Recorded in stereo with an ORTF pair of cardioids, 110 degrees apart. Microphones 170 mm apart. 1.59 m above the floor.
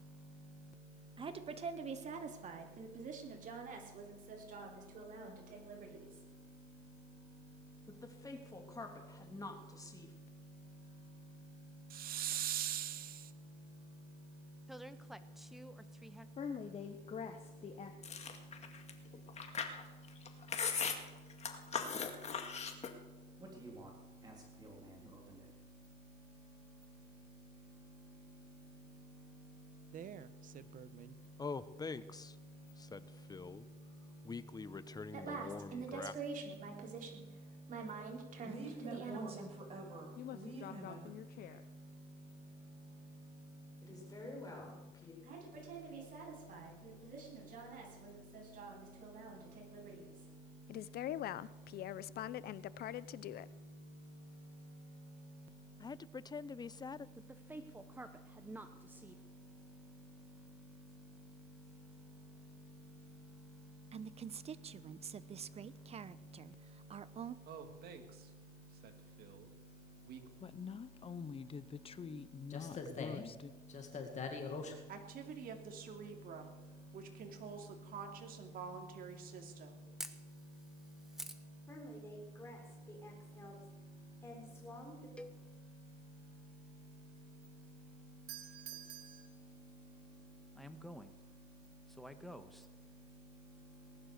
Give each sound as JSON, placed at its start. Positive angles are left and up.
{"t": 1.2, "sound": "a woman speaking", "azimuth_deg": -30, "distance_m": 1.6}
{"t": 7.9, "sound": "a woman speaking", "azimuth_deg": 20, "distance_m": 3.0}
{"t": 11.9, "sound": "a hiss", "azimuth_deg": -60, "distance_m": 0.9}
{"t": 14.7, "sound": "a woman speaking", "azimuth_deg": 0, "distance_m": 1.3}
{"t": 16.4, "sound": "a woman speaking", "azimuth_deg": 40, "distance_m": 1.3}
{"t": 18.0, "sound": "chewing", "azimuth_deg": 40, "distance_m": 2.0}
{"t": 23.4, "sound": "a man speaking", "azimuth_deg": -25, "distance_m": 3.5}
{"t": 29.9, "sound": "a woman speaking", "azimuth_deg": -55, "distance_m": 1.0}
{"t": 31.4, "sound": "a man speaking", "azimuth_deg": 25, "distance_m": 0.9}
{"t": 35.1, "sound": "a woman speaking", "azimuth_deg": -50, "distance_m": 4.5}
{"t": 38.4, "sound": "a woman speaking", "azimuth_deg": -35, "distance_m": 6.0}
{"t": 40.2, "sound": "a woman speaking", "azimuth_deg": 65, "distance_m": 0.9}
{"t": 43.8, "sound": "a woman speaking", "azimuth_deg": 20, "distance_m": 6.5}
{"t": 45.2, "sound": "a woman speaking", "azimuth_deg": -55, "distance_m": 9.5}
{"t": 50.7, "sound": "a woman speaking", "azimuth_deg": 65, "distance_m": 0.7}
{"t": 55.8, "sound": "a woman speaking", "azimuth_deg": 25, "distance_m": 0.5}
{"t": 57.2, "sound": "a woman speaking", "azimuth_deg": -10, "distance_m": 1.0}
{"t": 63.9, "sound": "a woman speaking", "azimuth_deg": -40, "distance_m": 0.9}
{"t": 67.5, "sound": "a man speaking", "azimuth_deg": -65, "distance_m": 2.5}
{"t": 70.4, "sound": "a woman speaking", "azimuth_deg": 35, "distance_m": 0.9}
{"t": 72.5, "sound": "a man speaking", "azimuth_deg": 45, "distance_m": 2.5}
{"t": 74.9, "sound": "a woman speaking", "azimuth_deg": -60, "distance_m": 3.0}
{"t": 80.0, "sound": "a camera shutter", "azimuth_deg": 0, "distance_m": 1.4}
{"t": 81.7, "sound": "a woman speaking", "azimuth_deg": 15, "distance_m": 4.0}
{"t": 85.2, "sound": "a cowbell", "azimuth_deg": 5, "distance_m": 1.1}
{"t": 88.3, "sound": "a doorbell", "azimuth_deg": -70, "distance_m": 1.8}
{"t": 90.5, "sound": "a man speaking", "azimuth_deg": 0, "distance_m": 1.3}